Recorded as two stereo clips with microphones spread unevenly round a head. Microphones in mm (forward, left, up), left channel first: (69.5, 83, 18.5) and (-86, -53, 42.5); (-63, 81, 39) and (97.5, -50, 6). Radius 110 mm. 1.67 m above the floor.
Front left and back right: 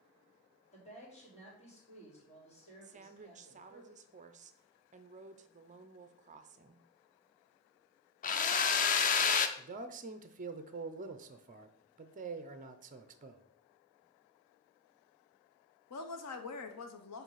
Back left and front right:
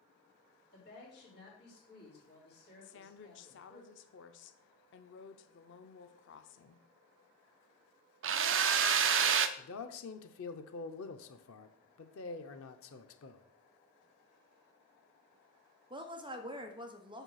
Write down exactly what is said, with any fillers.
The bag should not be squeezed while the staircase Sandridge saddled his horse and rode to the Lone Wolf Crossing. The dogs seem to feel the cold little so far, but they are not so exposed. What was I wearing was of love.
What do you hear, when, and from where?
0.7 s a woman speaking: 100° left, 4 m
2.8 s a woman speaking: 170° left, 0.6 m
8.2 s a drill: 10° right, 0.6 m
9.6 s a man speaking: 170° left, 0.7 m
15.9 s a woman speaking: 30° left, 1.1 m